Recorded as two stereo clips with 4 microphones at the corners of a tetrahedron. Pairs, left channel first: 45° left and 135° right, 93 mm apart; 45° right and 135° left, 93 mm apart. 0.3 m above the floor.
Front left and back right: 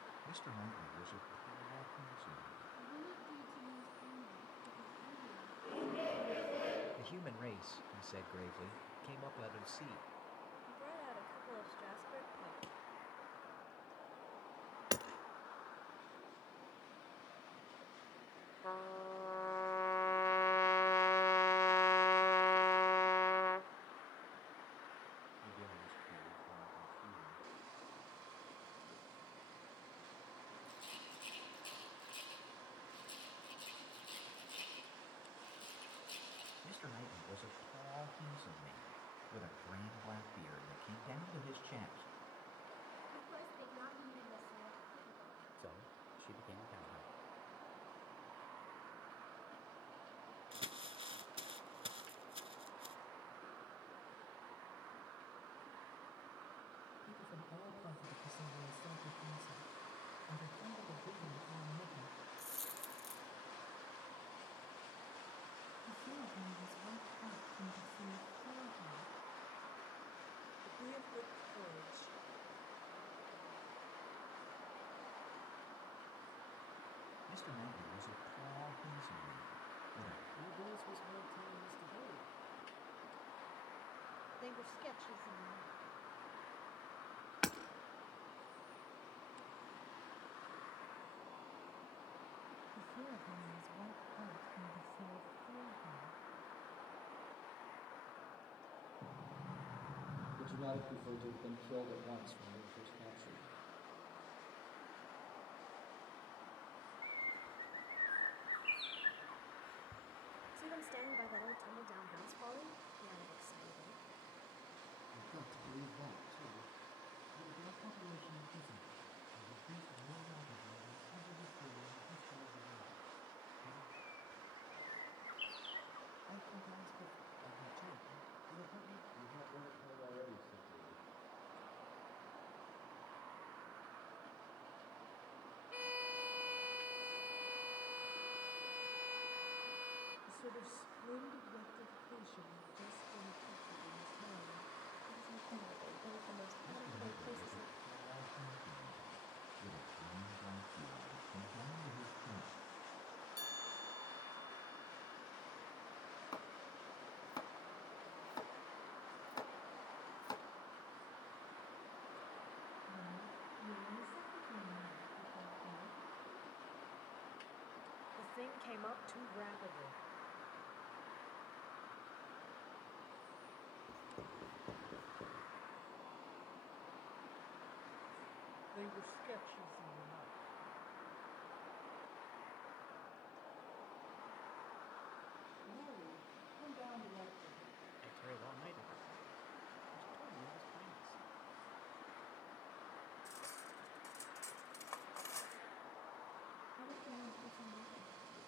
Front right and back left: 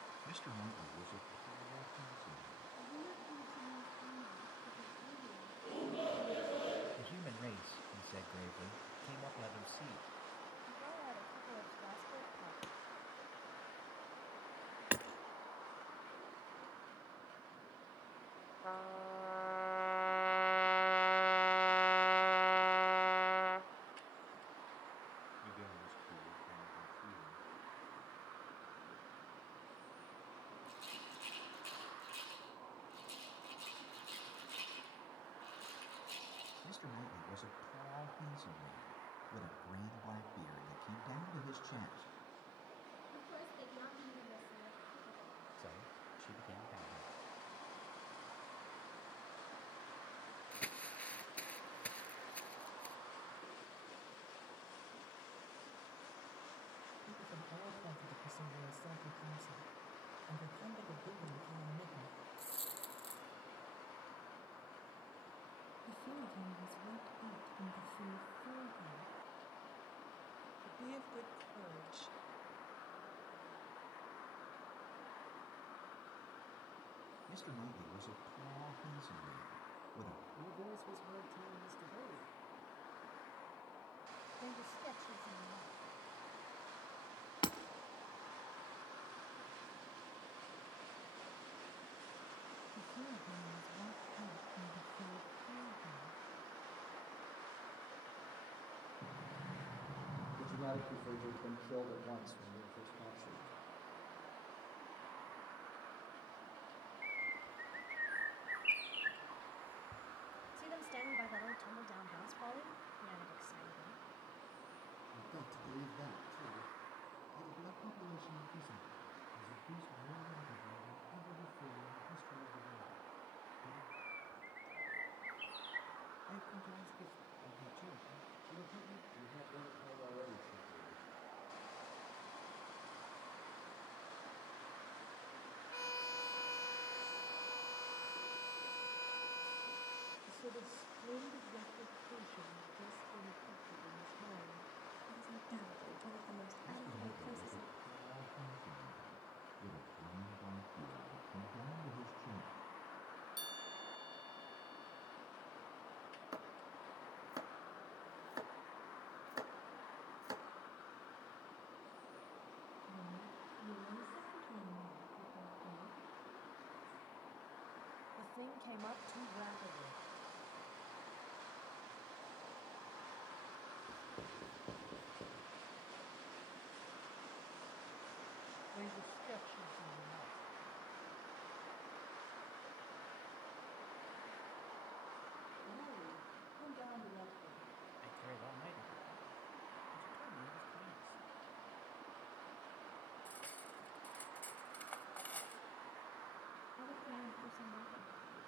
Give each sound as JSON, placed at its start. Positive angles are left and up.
{"t": 0.2, "sound": "a man speaking", "azimuth_deg": 45, "distance_m": 1.2}
{"t": 2.8, "sound": "a woman speaking", "azimuth_deg": -95, "distance_m": 3.0}
{"t": 5.6, "sound": "a shout", "azimuth_deg": -30, "distance_m": 7.5}
{"t": 7.0, "sound": "a man speaking", "azimuth_deg": -15, "distance_m": 0.9}
{"t": 10.7, "sound": "a woman speaking", "azimuth_deg": 145, "distance_m": 1.3}
{"t": 12.6, "sound": "a pop", "azimuth_deg": -135, "distance_m": 1.8}
{"t": 14.9, "sound": "hammering", "azimuth_deg": -160, "distance_m": 1.2}
{"t": 18.6, "sound": "a trumpet", "azimuth_deg": 15, "distance_m": 0.7}
{"t": 25.4, "sound": "a man speaking", "azimuth_deg": 35, "distance_m": 2.5}
{"t": 30.6, "sound": "a rattle", "azimuth_deg": 15, "distance_m": 7.5}
{"t": 36.6, "sound": "a man speaking", "azimuth_deg": -70, "distance_m": 2.0}
{"t": 43.1, "sound": "a woman speaking", "azimuth_deg": -80, "distance_m": 4.0}
{"t": 45.6, "sound": "a man speaking", "azimuth_deg": -105, "distance_m": 0.9}
{"t": 50.5, "sound": "crumpling", "azimuth_deg": -120, "distance_m": 1.1}
{"t": 57.0, "sound": "a woman speaking", "azimuth_deg": 85, "distance_m": 6.0}
{"t": 62.4, "sound": "a dropped coin", "azimuth_deg": -40, "distance_m": 1.4}
{"t": 65.9, "sound": "a woman speaking", "azimuth_deg": -35, "distance_m": 3.0}
{"t": 70.7, "sound": "a woman speaking", "azimuth_deg": 55, "distance_m": 1.3}
{"t": 77.3, "sound": "a man speaking", "azimuth_deg": -5, "distance_m": 2.5}
{"t": 80.3, "sound": "a man speaking", "azimuth_deg": 75, "distance_m": 3.5}
{"t": 84.4, "sound": "a man speaking", "azimuth_deg": -30, "distance_m": 1.1}
{"t": 87.4, "sound": "hammering", "azimuth_deg": -40, "distance_m": 1.2}
{"t": 92.8, "sound": "a woman speaking", "azimuth_deg": -85, "distance_m": 1.6}
{"t": 99.0, "sound": "a sliding door", "azimuth_deg": -100, "distance_m": 3.0}
{"t": 100.4, "sound": "a man speaking", "azimuth_deg": -95, "distance_m": 8.0}
{"t": 107.0, "sound": "a bird", "azimuth_deg": 65, "distance_m": 1.5}
{"t": 110.6, "sound": "a woman speaking", "azimuth_deg": -115, "distance_m": 1.5}
{"t": 115.1, "sound": "a man speaking", "azimuth_deg": -95, "distance_m": 4.0}
{"t": 117.8, "sound": "a man speaking", "azimuth_deg": -65, "distance_m": 3.0}
{"t": 123.9, "sound": "a bird", "azimuth_deg": 65, "distance_m": 1.4}
{"t": 126.3, "sound": "a man speaking", "azimuth_deg": -110, "distance_m": 2.5}
{"t": 129.1, "sound": "a man speaking", "azimuth_deg": 10, "distance_m": 8.0}
{"t": 135.7, "sound": "a violin", "azimuth_deg": -75, "distance_m": 1.4}
{"t": 140.3, "sound": "a woman speaking", "azimuth_deg": 55, "distance_m": 4.5}
{"t": 145.1, "sound": "a woman speaking", "azimuth_deg": -95, "distance_m": 2.0}
{"t": 146.7, "sound": "a man speaking", "azimuth_deg": 0, "distance_m": 2.5}
{"t": 153.4, "sound": "a bell", "azimuth_deg": 175, "distance_m": 2.5}
{"t": 156.3, "sound": "chopping", "azimuth_deg": 90, "distance_m": 1.9}
{"t": 162.9, "sound": "a woman speaking", "azimuth_deg": -70, "distance_m": 6.0}
{"t": 168.2, "sound": "a woman speaking", "azimuth_deg": 130, "distance_m": 1.4}
{"t": 173.9, "sound": "writing", "azimuth_deg": -75, "distance_m": 6.0}
{"t": 178.7, "sound": "a man speaking", "azimuth_deg": -90, "distance_m": 1.1}
{"t": 185.7, "sound": "a woman speaking", "azimuth_deg": -40, "distance_m": 6.5}
{"t": 188.0, "sound": "a man speaking", "azimuth_deg": 105, "distance_m": 0.9}
{"t": 193.2, "sound": "cutlery clinking", "azimuth_deg": 10, "distance_m": 0.9}
{"t": 196.8, "sound": "a woman speaking", "azimuth_deg": 35, "distance_m": 7.0}